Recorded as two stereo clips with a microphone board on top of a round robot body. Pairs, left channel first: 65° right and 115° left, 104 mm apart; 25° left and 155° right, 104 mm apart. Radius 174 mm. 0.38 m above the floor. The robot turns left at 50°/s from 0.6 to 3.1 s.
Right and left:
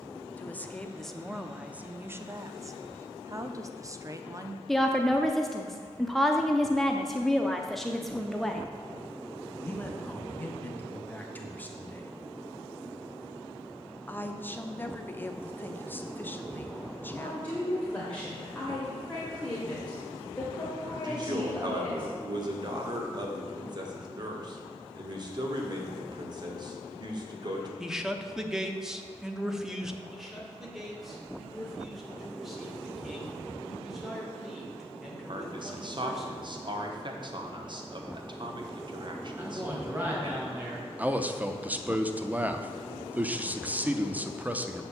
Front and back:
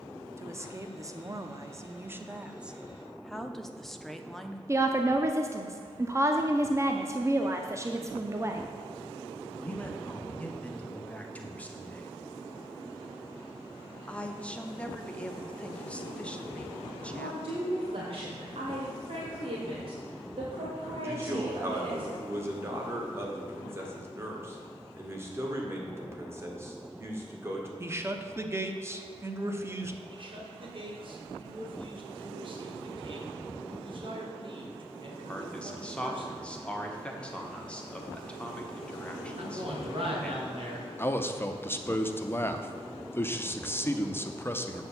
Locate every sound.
0.4 s a woman speaking: 125° right, 0.8 m; by 4.6 s 110° left, 0.8 m
4.7 s a woman speaking: 155° right, 0.8 m
9.6 s a man speaking: 25° right, 1.4 m
14.1 s a woman speaking: 35° right, 0.9 m
17.0 s a woman speaking: 145° right, 1.8 m
21.0 s a man speaking: 145° left, 2.0 m
27.8 s a man speaking: 170° right, 1.0 m
30.1 s a man speaking: 160° right, 2.5 m
35.3 s a man speaking: 100° left, 1.4 m
39.4 s a man speaking: 175° right, 3 m
41.0 s a man speaking: 55° left, 0.8 m